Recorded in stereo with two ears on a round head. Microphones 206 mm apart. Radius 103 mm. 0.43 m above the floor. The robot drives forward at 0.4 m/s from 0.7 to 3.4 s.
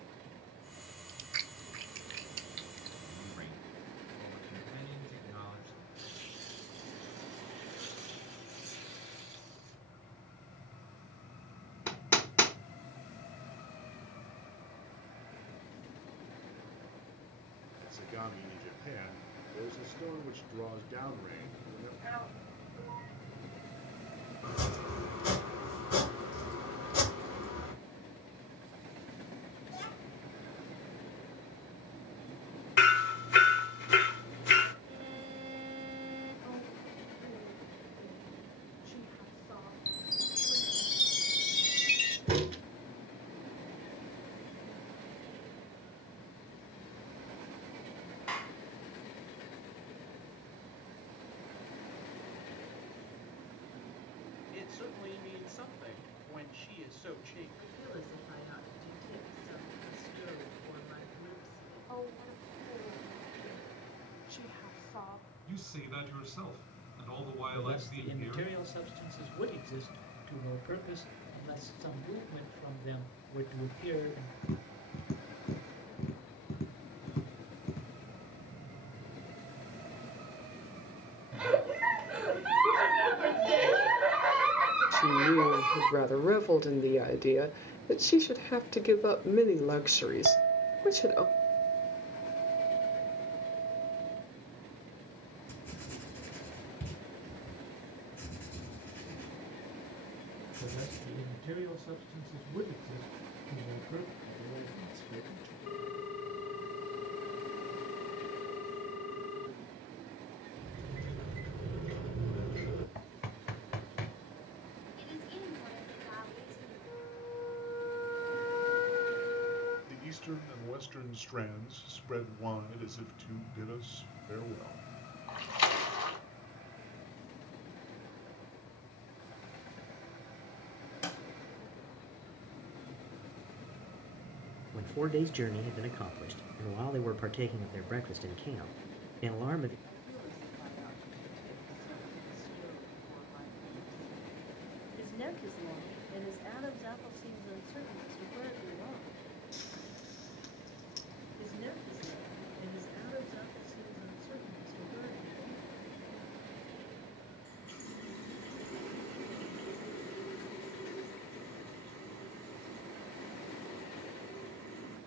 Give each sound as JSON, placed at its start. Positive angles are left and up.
{"t": 1.1, "sound": "chewing", "side_deg": -75, "distance_m": 0.8}
{"t": 3.0, "sound": "a man speaking", "side_deg": -10, "distance_m": 5.0}
{"t": 6.0, "sound": "tearing paper", "side_deg": -30, "distance_m": 4.0}
{"t": 11.9, "sound": "hammering", "side_deg": 10, "distance_m": 1.0}
{"t": 17.8, "sound": "a man speaking", "side_deg": -20, "distance_m": 1.4}
{"t": 22.0, "sound": "a man speaking", "side_deg": -40, "distance_m": 3.5}
{"t": 24.4, "sound": "chopping", "side_deg": 70, "distance_m": 4.0}
{"t": 29.7, "sound": "a child speaking", "side_deg": 45, "distance_m": 2.0}
{"t": 32.8, "sound": "hammering", "side_deg": 50, "distance_m": 0.9}
{"t": 34.9, "sound": "a violin", "side_deg": -25, "distance_m": 0.9}
{"t": 36.4, "sound": "a woman speaking", "side_deg": 75, "distance_m": 4.0}
{"t": 39.9, "sound": "a chime", "side_deg": 35, "distance_m": 1.3}
{"t": 42.3, "sound": "a crack", "side_deg": -25, "distance_m": 1.5}
{"t": 48.3, "sound": "a clap", "side_deg": 5, "distance_m": 2.5}
{"t": 54.5, "sound": "a woman speaking", "side_deg": -5, "distance_m": 1.6}
{"t": 57.6, "sound": "a woman speaking", "side_deg": 70, "distance_m": 5.5}
{"t": 61.9, "sound": "a woman speaking", "side_deg": 20, "distance_m": 1.0}
{"t": 65.5, "sound": "a man speaking", "side_deg": 0, "distance_m": 4.5}
{"t": 67.5, "sound": "a man speaking", "side_deg": 50, "distance_m": 2.0}
{"t": 74.4, "sound": "tapping", "side_deg": 45, "distance_m": 2.5}
{"t": 81.3, "sound": "a giggle", "side_deg": -5, "distance_m": 0.8}
{"t": 84.9, "sound": "a woman speaking", "side_deg": 15, "distance_m": 0.7}
{"t": 90.2, "sound": "a clink", "side_deg": -40, "distance_m": 0.6}
{"t": 95.5, "sound": "writing", "side_deg": 10, "distance_m": 3.5}
{"t": 100.6, "sound": "a man speaking", "side_deg": -20, "distance_m": 3.0}
{"t": 104.2, "sound": "a man speaking", "side_deg": -35, "distance_m": 4.0}
{"t": 105.7, "sound": "a ringtone", "side_deg": 35, "distance_m": 0.8}
{"t": 110.6, "sound": "a sliding door", "side_deg": -25, "distance_m": 4.5}
{"t": 113.0, "sound": "knocking", "side_deg": 45, "distance_m": 1.0}
{"t": 115.0, "sound": "a woman speaking", "side_deg": 65, "distance_m": 5.5}
{"t": 116.9, "sound": "a flute", "side_deg": -5, "distance_m": 4.0}
{"t": 119.9, "sound": "a man speaking", "side_deg": 0, "distance_m": 1.3}
{"t": 125.3, "sound": "a splash", "side_deg": 75, "distance_m": 1.7}
{"t": 131.0, "sound": "a snare drum", "side_deg": 10, "distance_m": 0.8}
{"t": 134.7, "sound": "a man speaking", "side_deg": -10, "distance_m": 0.9}
{"t": 139.9, "sound": "a woman speaking", "side_deg": 20, "distance_m": 2.5}
{"t": 145.0, "sound": "a woman speaking", "side_deg": 5, "distance_m": 0.7}
{"t": 149.5, "sound": "frying", "side_deg": 50, "distance_m": 4.0}
{"t": 151.4, "sound": "a woman speaking", "side_deg": -35, "distance_m": 1.9}
{"t": 157.4, "sound": "a running tap", "side_deg": 10, "distance_m": 3.5}